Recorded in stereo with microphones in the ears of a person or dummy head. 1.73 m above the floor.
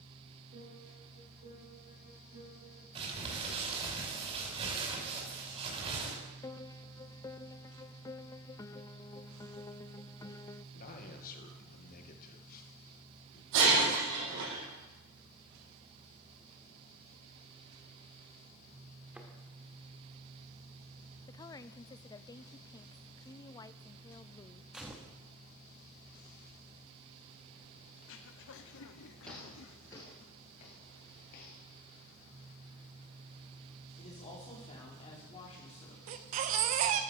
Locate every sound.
0.5 s a piano: 45° right (ahead or behind), 8.5 m
3.0 s crumpling: 30° right (ahead or behind), 6 m
6.4 s a piano: 15° left (ahead or behind), 0.5 m
10.7 s a man speaking: 50° left (ahead or behind), 2.5 m
13.5 s breaking glass: 70° right (ahead or behind), 6 m
19.1 s a thud: 5° right (ahead or behind), 1.5 m
21.3 s a woman speaking: 20° left (ahead or behind), 0.6 m
24.7 s a gunshot: 5° right (ahead or behind), 1.2 m
27.9 s throat clearing: 65° left (ahead or behind), 1.0 m
29.3 s footsteps: centre (ahead or behind), 2 m; by 31.6 s 45° left (ahead or behind), 2.5 m
34.0 s a woman speaking: 30° left (ahead or behind), 4.5 m
36.1 s a baby crying: 35° right (ahead or behind), 1.0 m